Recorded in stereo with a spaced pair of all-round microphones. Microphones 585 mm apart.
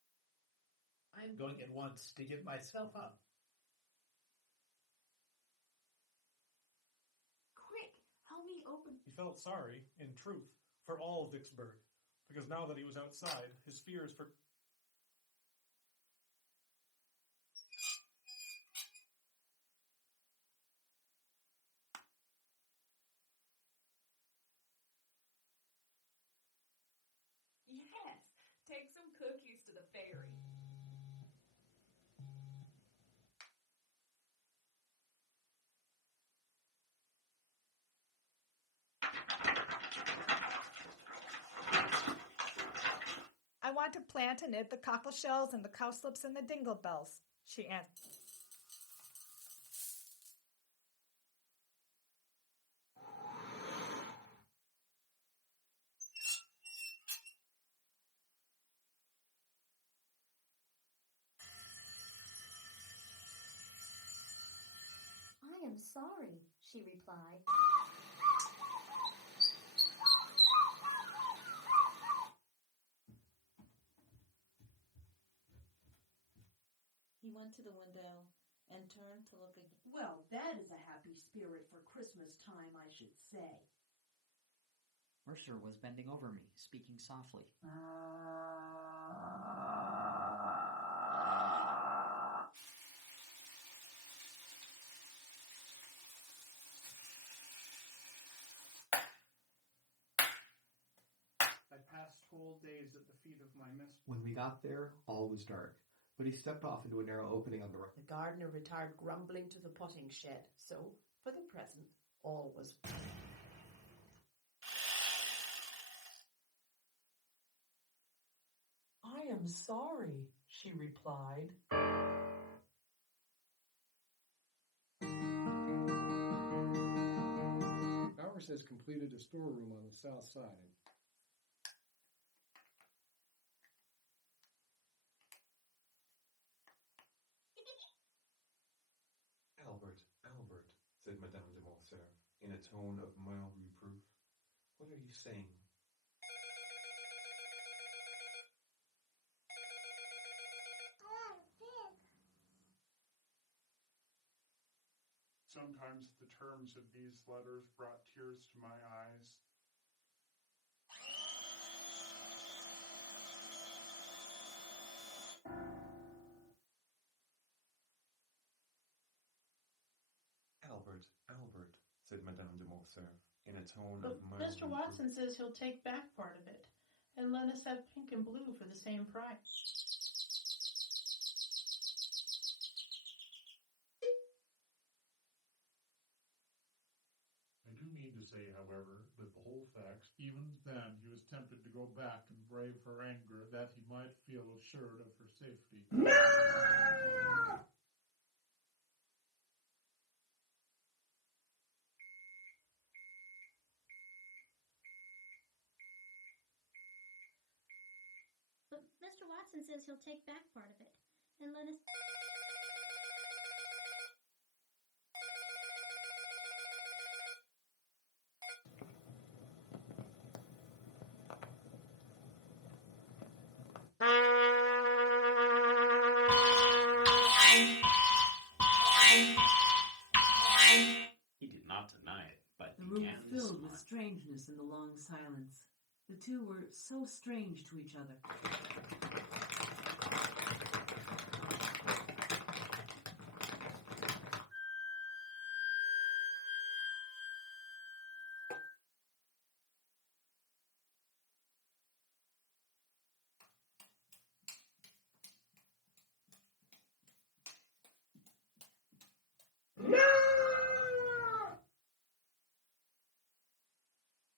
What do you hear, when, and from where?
1.1 s a man speaking: 70° left (ahead or behind), 1.3 m
7.6 s a woman speaking: 30° left (ahead or behind), 1.0 m
9.1 s a man speaking: 70° left (ahead or behind), 1.0 m
13.2 s a camera shutter: 70° left (ahead or behind), 1.2 m
17.6 s dishes clattering: 30° left (ahead or behind), 1.0 m
21.9 s crushing: 55° right (ahead or behind), 0.6 m
27.7 s a woman speaking: 50° left (ahead or behind), 1.5 m
29.9 s a phone buzzing: 55° left (ahead or behind), 0.7 m
33.4 s a finger snap: 50° left (ahead or behind), 1.0 m
39.0 s a rattle: 45° right (ahead or behind), 2 m
43.6 s a woman speaking: 80° left, 0.6 m
48.0 s a dropped coin: centre (ahead or behind), 1.2 m
53.0 s a whoosh: 20° left (ahead or behind), 0.6 m
56.0 s dishes clattering: 40° right (ahead or behind), 1.4 m
61.4 s a bell: 5° left (ahead or behind), 3 m
65.4 s a woman speaking: 5° right (ahead or behind), 1.3 m
67.5 s a bird: 15° right (ahead or behind), 1.1 m
73.1 s a cupboard door: 50° left (ahead or behind), 1.1 m
77.2 s a woman speaking: 10° left (ahead or behind), 1.1 m
79.8 s a woman speaking: 35° right (ahead or behind), 2.5 m
85.3 s a man speaking: 40° right (ahead or behind), 0.5 m
87.6 s frying: centre (ahead or behind), 3 m
92.5 s frying: 40° right (ahead or behind), 2.5 m
98.9 s a clap: 55° left (ahead or behind), 1.3 m
101.7 s a man speaking: 15° right (ahead or behind), 1.4 m
104.1 s a man speaking: 40° right (ahead or behind), 0.8 m
108.0 s a woman speaking: 55° right (ahead or behind), 0.9 m
112.8 s an explosion: 50° right (ahead or behind), 1.3 m
114.6 s sawing: 25° right (ahead or behind), 0.5 m
119.0 s a woman speaking: 75° left (ahead or behind), 2 m
121.7 s a piano: 40° right (ahead or behind), 1.2 m
125.0 s a guitar: 20° left (ahead or behind), 1.1 m
128.2 s a man speaking: 20° right (ahead or behind), 0.8 m
130.9 s a crack: 40° left (ahead or behind), 0.7 m
137.6 s a giggle: 85° left, 1.6 m
139.6 s a man speaking: 15° left (ahead or behind), 2.5 m
146.2 s a ringtone: 15° left (ahead or behind), 0.8 m
151.0 s a child speaking: 25° right (ahead or behind), 1.0 m
155.5 s a man speaking: 40° right (ahead or behind), 2 m
160.9 s a blender: 35° right (ahead or behind), 2.5 m
165.4 s a piano: 20° right (ahead or behind), 1.3 m
170.6 s a man speaking: 70° right (ahead or behind), 1.0 m
174.0 s a woman speaking: 60° left (ahead or behind), 1.3 m
179.4 s a doorbell: 35° right (ahead or behind), 1.1 m
184.0 s a cowbell: 5° left (ahead or behind), 3 m
187.6 s a man speaking: 30° right (ahead or behind), 2.5 m
190.2 s a man speaking: 25° right (ahead or behind), 1.1 m
195.9 s a scream: 60° left (ahead or behind), 1.9 m
202.0 s an alarm clock: 20° left (ahead or behind), 2.5 m
208.7 s a woman speaking: 20° right (ahead or behind), 0.6 m
211.9 s a ringtone: 5° right (ahead or behind), 1.0 m
218.7 s boiling: 65° left (ahead or behind), 0.5 m
224.0 s a trumpet: 25° left (ahead or behind), 0.7 m
226.3 s an alarm: 35° left (ahead or behind), 2 m
231.4 s a man speaking: 50° right (ahead or behind), 1.0 m
232.8 s a woman speaking: 30° left (ahead or behind), 0.9 m
238.2 s crumpling: 30° left (ahead or behind), 0.8 m
244.5 s a flute: 20° left (ahead or behind), 2 m
248.5 s tapping: 15° left (ahead or behind), 0.8 m
253.4 s footsteps: 30° left (ahead or behind), 2 m; by 259.5 s 15° right (ahead or behind), 3 m
259.8 s a scream: 80° left, 1.8 m